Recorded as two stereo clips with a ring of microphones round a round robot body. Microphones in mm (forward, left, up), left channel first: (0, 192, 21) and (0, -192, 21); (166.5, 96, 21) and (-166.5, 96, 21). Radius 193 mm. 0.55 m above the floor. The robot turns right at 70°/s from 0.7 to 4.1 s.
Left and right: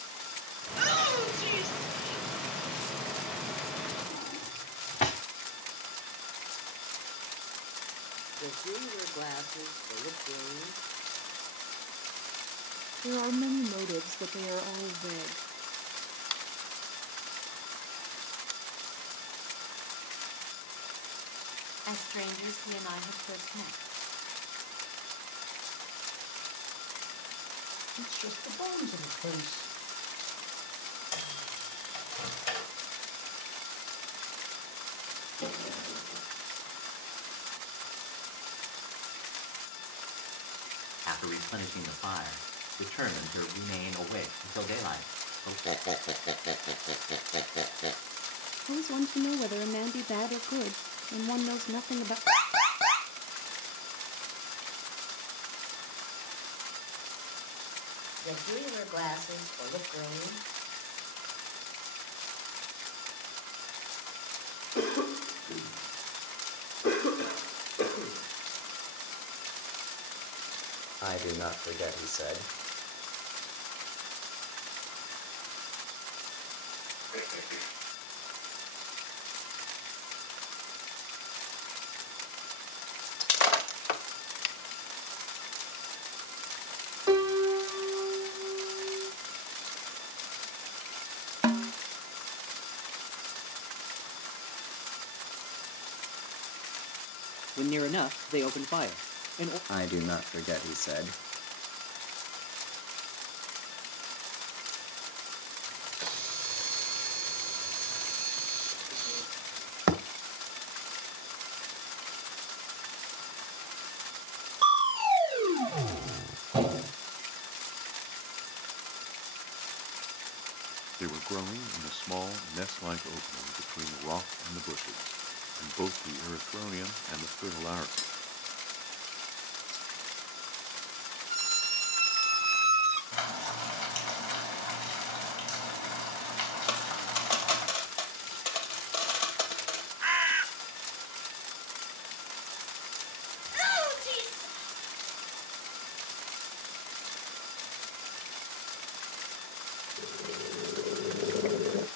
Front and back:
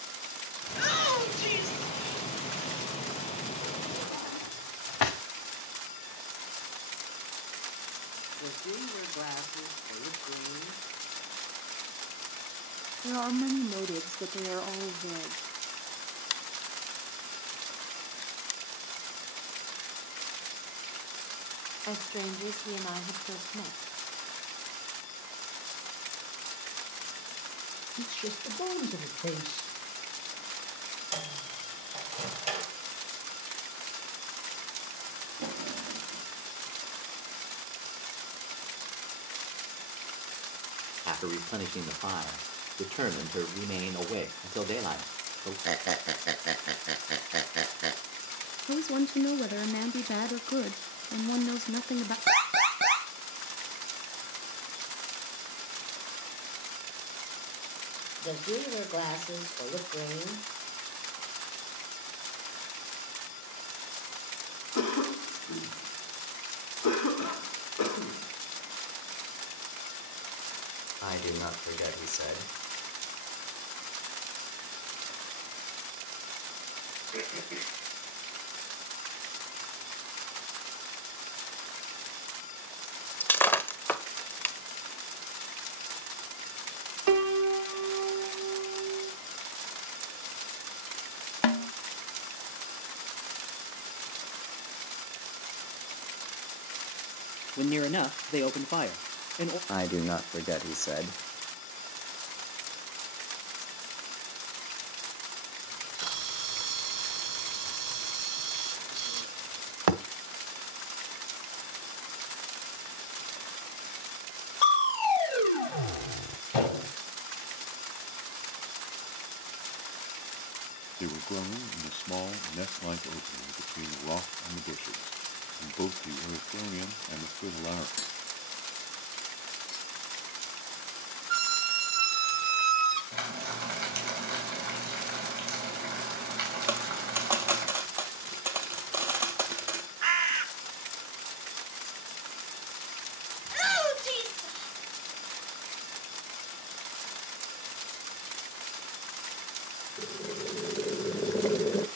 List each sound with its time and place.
0.7 s a shout: 65° right, 3 m; by 2.8 s 85° left, 3 m
4.1 s a drawer: 15° left, 0.9 m
8.4 s a woman speaking: 30° left, 1.4 m
13.0 s a woman speaking: 110° right, 0.6 m
16.3 s a crack: 5° left, 0.7 m
21.9 s a woman speaking: 75° left, 1.8 m
28.0 s a man speaking: 65° left, 2.0 m
31.1 s a microwave: 110° left, 3 m
35.4 s a drawer: 165° left, 3.5 m
41.0 s a man speaking: 110° left, 2.0 m
45.6 s a squeak: 165° left, 1.2 m
48.7 s a woman speaking: 35° left, 0.8 m
52.3 s an alarm: 120° left, 3.5 m
58.2 s a woman speaking: 70° left, 3 m
64.8 s a cough: 30° left, 2 m
71.0 s a man speaking: 10° left, 1.9 m
77.1 s throat clearing: 115° left, 7.5 m
83.2 s breaking glass: 85° left, 1.3 m
87.1 s a piano: 170° right, 1.1 m
91.4 s a snare drum: 10° right, 0.6 m
97.6 s a man speaking: 40° left, 0.6 m
99.7 s a man speaking: 75° left, 0.8 m
105.7 s a camera shutter: 160° right, 2.5 m
109.9 s a thud: 155° right, 0.9 m
114.6 s crushing: 10° right, 0.7 m
121.0 s a man speaking: straight ahead, 0.6 m
128.0 s tapping: 45° left, 2.5 m
131.3 s a squeak: 165° right, 0.5 m
133.1 s frying: 120° left, 4.5 m
136.7 s a dropped coin: 95° left, 2 m
140.0 s a bird: 175° right, 1.2 m
143.4 s a shout: 90° left, 3.5 m
150.0 s boiling: 80° left, 0.9 m